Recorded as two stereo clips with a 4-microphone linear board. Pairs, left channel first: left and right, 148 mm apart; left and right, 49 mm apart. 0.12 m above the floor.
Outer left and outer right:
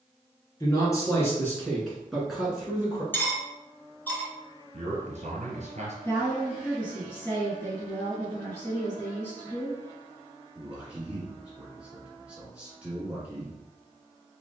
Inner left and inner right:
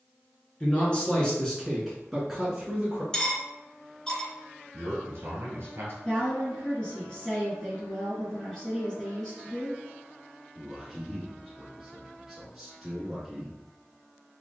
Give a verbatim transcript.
Do not slice this cake, but cut through the crust. The earth is army is fast. Valor and courtesy saith they dwell within our city as they used to do. Lucky is where he said to himself, still lucky.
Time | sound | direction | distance
0.6 | a man speaking | 30° left (ahead or behind) | 1.8 m
3.1 | cutlery clinking | 15° left (ahead or behind) | 0.9 m
4.7 | a man speaking | 55° right (ahead or behind) | 1.9 m
6.0 | a woman speaking | 15° left (ahead or behind) | 2.0 m
10.6 | a man speaking | 10° right (ahead or behind) | 1.5 m